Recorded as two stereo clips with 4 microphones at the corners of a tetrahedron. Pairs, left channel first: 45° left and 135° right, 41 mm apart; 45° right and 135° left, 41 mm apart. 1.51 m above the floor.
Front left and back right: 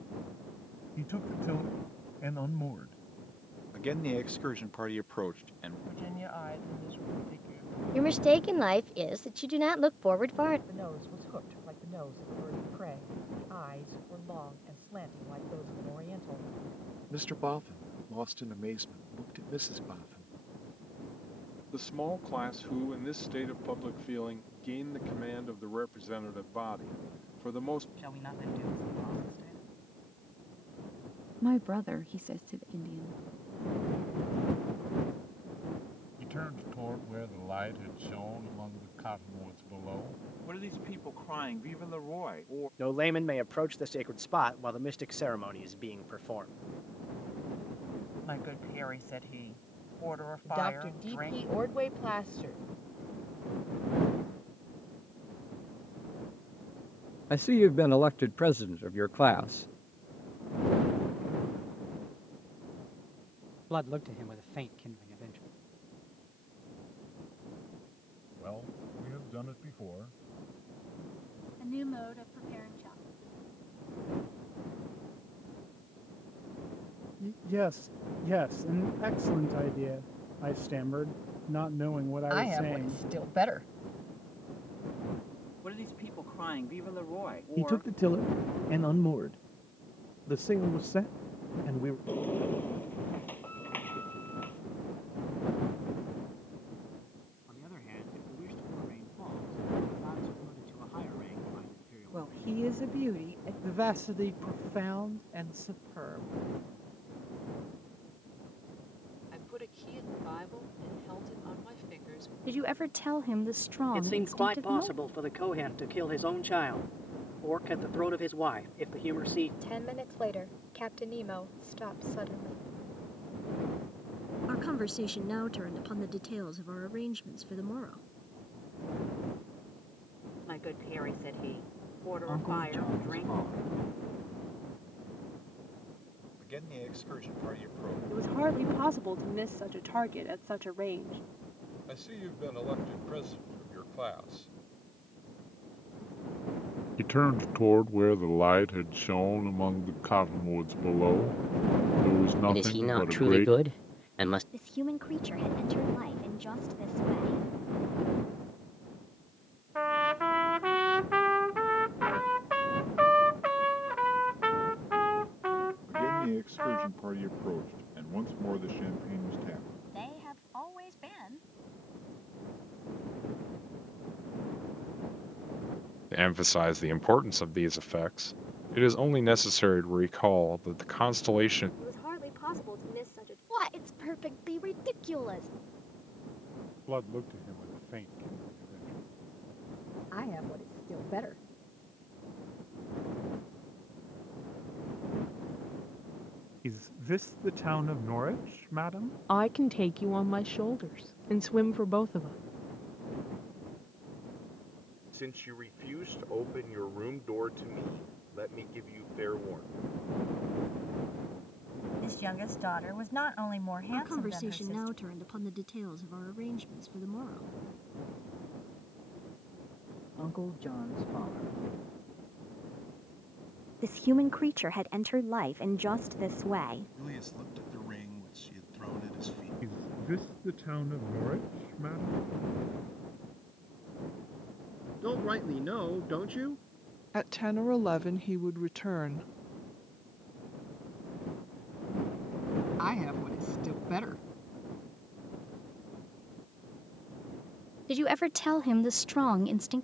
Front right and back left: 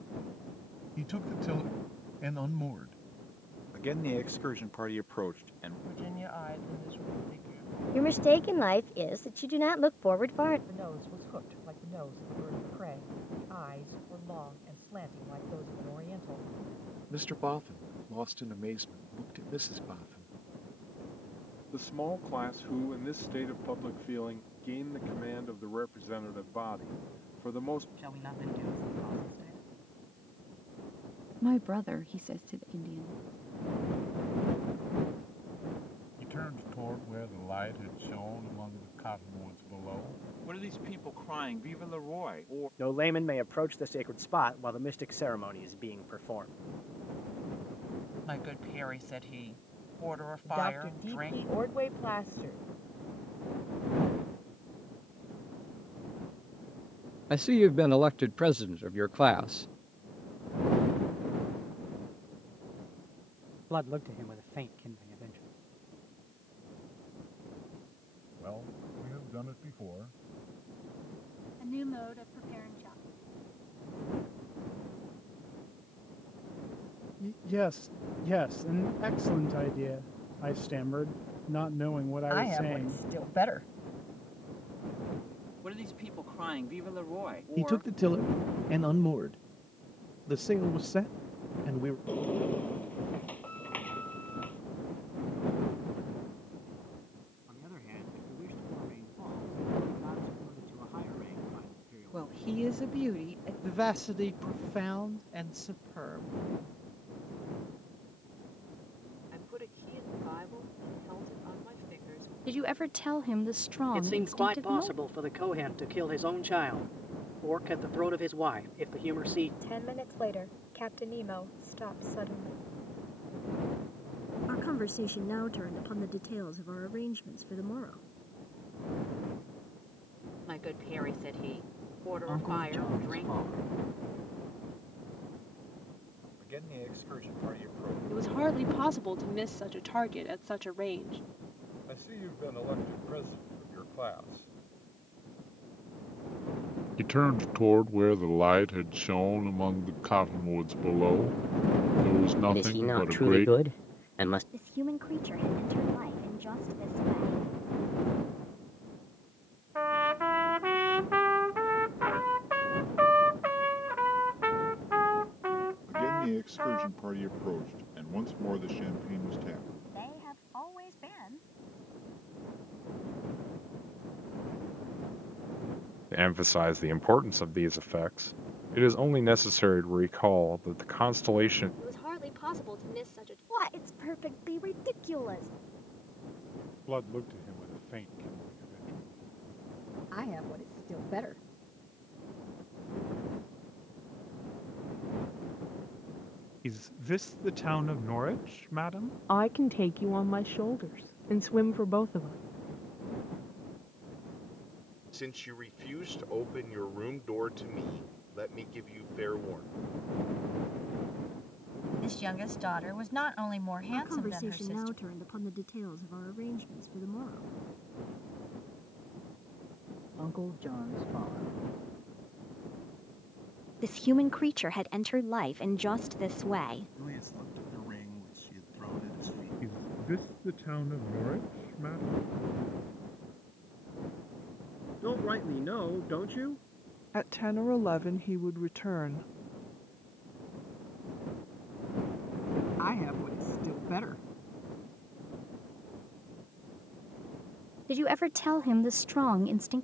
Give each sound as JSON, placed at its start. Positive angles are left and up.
{"t": 1.0, "sound": "a man speaking", "azimuth_deg": 50}
{"t": 3.7, "sound": "a man speaking", "azimuth_deg": -15}
{"t": 5.9, "sound": "a woman speaking", "azimuth_deg": 0}
{"t": 7.9, "sound": "a woman speaking", "azimuth_deg": -70}
{"t": 10.7, "sound": "a man speaking", "azimuth_deg": 180}
{"t": 17.1, "sound": "a man speaking", "azimuth_deg": 180}
{"t": 21.7, "sound": "a man speaking", "azimuth_deg": -25}
{"t": 28.0, "sound": "a man speaking", "azimuth_deg": 95}
{"t": 31.4, "sound": "a woman speaking", "azimuth_deg": -175}
{"t": 36.2, "sound": "a man speaking", "azimuth_deg": -80}
{"t": 40.5, "sound": "a woman speaking", "azimuth_deg": 15}
{"t": 42.8, "sound": "a man speaking", "azimuth_deg": -30}
{"t": 48.2, "sound": "a woman speaking", "azimuth_deg": 40}
{"t": 50.5, "sound": "a woman speaking", "azimuth_deg": -15}
{"t": 57.3, "sound": "a man speaking", "azimuth_deg": 70}
{"t": 63.7, "sound": "a man speaking", "azimuth_deg": 150}
{"t": 68.4, "sound": "a man speaking", "azimuth_deg": 120}
{"t": 71.6, "sound": "a woman speaking", "azimuth_deg": -5}
{"t": 77.2, "sound": "a man speaking", "azimuth_deg": -105}
{"t": 82.3, "sound": "a woman speaking", "azimuth_deg": -75}
{"t": 85.6, "sound": "a woman speaking", "azimuth_deg": 70}
{"t": 87.6, "sound": "a man speaking", "azimuth_deg": 40}
{"t": 92.1, "sound": "a sliding door", "azimuth_deg": 5}
{"t": 97.5, "sound": "a man speaking", "azimuth_deg": 105}
{"t": 102.1, "sound": "a woman speaking", "azimuth_deg": -150}
{"t": 103.6, "sound": "a man speaking", "azimuth_deg": -140}
{"t": 109.3, "sound": "a woman speaking", "azimuth_deg": 135}
{"t": 112.5, "sound": "a woman speaking", "azimuth_deg": -165}
{"t": 113.9, "sound": "a man speaking", "azimuth_deg": 90}
{"t": 119.6, "sound": "a woman speaking", "azimuth_deg": -15}
{"t": 124.5, "sound": "a woman speaking", "azimuth_deg": -55}
{"t": 130.5, "sound": "a woman speaking", "azimuth_deg": 70}
{"t": 132.3, "sound": "a man speaking", "azimuth_deg": 5}
{"t": 136.4, "sound": "a man speaking", "azimuth_deg": 110}
{"t": 138.1, "sound": "a woman speaking", "azimuth_deg": -135}
{"t": 141.9, "sound": "a man speaking", "azimuth_deg": -55}
{"t": 147.0, "sound": "a man speaking", "azimuth_deg": 75}
{"t": 152.5, "sound": "a man speaking", "azimuth_deg": -30}
{"t": 154.5, "sound": "a woman speaking", "azimuth_deg": 125}
{"t": 159.8, "sound": "a trumpet", "azimuth_deg": 165}
{"t": 165.9, "sound": "a man speaking", "azimuth_deg": -140}
{"t": 169.9, "sound": "a woman speaking", "azimuth_deg": -45}
{"t": 176.1, "sound": "a man speaking", "azimuth_deg": 135}
{"t": 181.8, "sound": "a woman speaking", "azimuth_deg": 30}
{"t": 183.5, "sound": "a woman speaking", "azimuth_deg": -25}
{"t": 186.9, "sound": "a man speaking", "azimuth_deg": -110}
{"t": 190.1, "sound": "a woman speaking", "azimuth_deg": 30}
{"t": 196.6, "sound": "a man speaking", "azimuth_deg": -125}
{"t": 199.3, "sound": "a woman speaking", "azimuth_deg": -25}
{"t": 205.1, "sound": "a man speaking", "azimuth_deg": -135}
{"t": 212.0, "sound": "a woman speaking", "azimuth_deg": 30}
{"t": 213.9, "sound": "a woman speaking", "azimuth_deg": -50}
{"t": 220.2, "sound": "a man speaking", "azimuth_deg": 105}
{"t": 223.8, "sound": "a woman speaking", "azimuth_deg": -120}
{"t": 227.0, "sound": "a man speaking", "azimuth_deg": -30}
{"t": 229.6, "sound": "a man speaking", "azimuth_deg": -85}
{"t": 235.0, "sound": "a man speaking", "azimuth_deg": -75}
{"t": 237.1, "sound": "a woman speaking", "azimuth_deg": -35}
{"t": 242.8, "sound": "a woman speaking", "azimuth_deg": -65}
{"t": 247.9, "sound": "a woman speaking", "azimuth_deg": 140}